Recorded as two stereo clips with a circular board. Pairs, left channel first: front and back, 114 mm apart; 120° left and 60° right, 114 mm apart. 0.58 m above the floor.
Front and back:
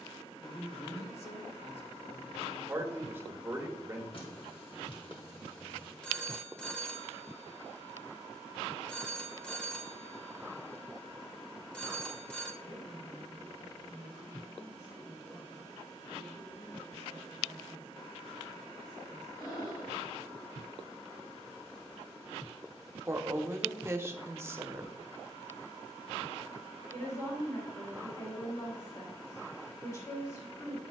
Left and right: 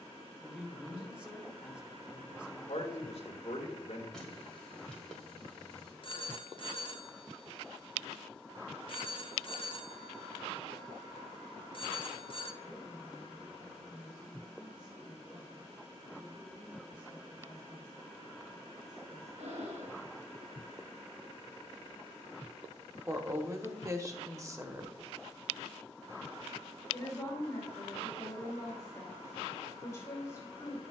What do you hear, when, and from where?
0.4 s a man speaking: 20° left, 1.9 m
2.7 s a man speaking: 110° left, 1.6 m
4.1 s a running tap: 35° left, 1.9 m
6.0 s a phone ringing: 80° left, 0.9 m
12.6 s a woman speaking: 20° right, 3 m
19.4 s breathing: 55° right, 1.9 m
23.1 s a woman speaking: 115° right, 1.0 m
26.9 s a woman speaking: 55° left, 2 m